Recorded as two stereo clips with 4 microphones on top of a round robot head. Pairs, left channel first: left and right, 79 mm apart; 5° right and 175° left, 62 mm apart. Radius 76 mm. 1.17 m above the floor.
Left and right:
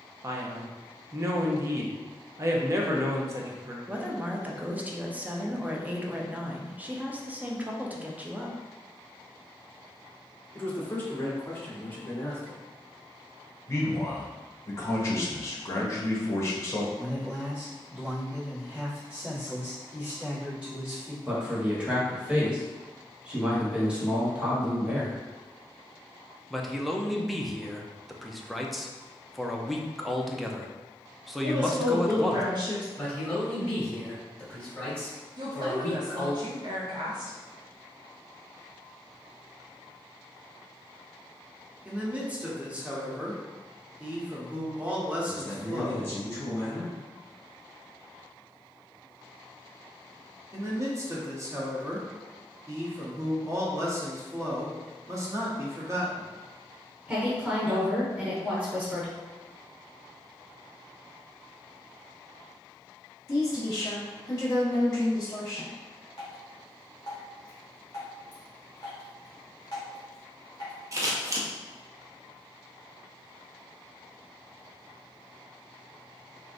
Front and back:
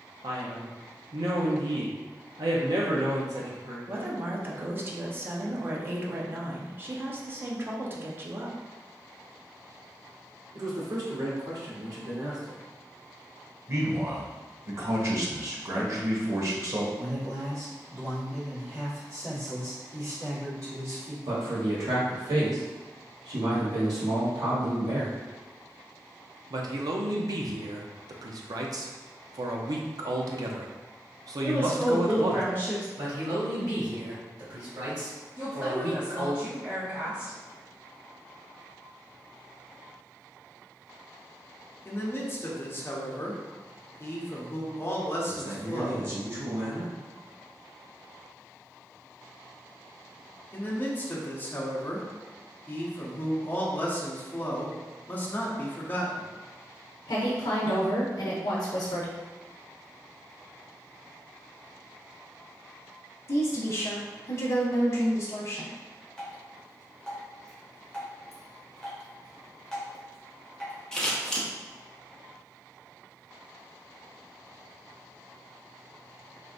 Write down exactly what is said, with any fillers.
I am. No, indeed. I have never known such a person. Whether Martha goes to you at seven or at eight or at nine, she has the same trouble to get you up. It was the first direct question which had been asked her. Meanwhile, the consciousness gradually forced itself. When at last, blinded and half senseless, he staggered to his feet. But for the attractive face, she might have been a small toddling bear. But he'll only be here, the priest writes, for a week altogether. So you must go at once. But he'll only be here, the priest writes, You'll for a week altogether. You, Ericast. In the midst of this, however, he from whom all blessings flow. In his usual manner. In the midst of this, however, he from whom all blessings flow must not be forgotten. Peggy climbed over and at once whispered, These, to be sure, undergo no dream distortion.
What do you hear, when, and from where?
0.2 s a man speaking: 145° right, 0.6 m
3.9 s a woman speaking: 150° right, 0.6 m
10.6 s a man speaking: 160° left, 1.1 m
13.7 s a man speaking: 145° left, 1.0 m
17.0 s a man speaking: 165° right, 1.6 m
21.2 s a man speaking: 165° right, 1.2 m
26.5 s a man speaking: straight behind, 0.6 m
31.4 s a woman speaking: 115° right, 1.2 m
33.0 s a man speaking: 170° left, 2.0 m
35.4 s a woman speaking: 115° right, 0.7 m
41.9 s a man speaking: 25° right, 0.8 m
45.3 s a man speaking: 145° left, 2.0 m
50.5 s a man speaking: 55° right, 0.8 m
57.1 s a woman speaking: 15° right, 0.8 m
63.3 s a woman speaking: 30° left, 0.6 m
66.2 s dripping: 75° left, 0.6 m
70.9 s scissors: 80° right, 0.7 m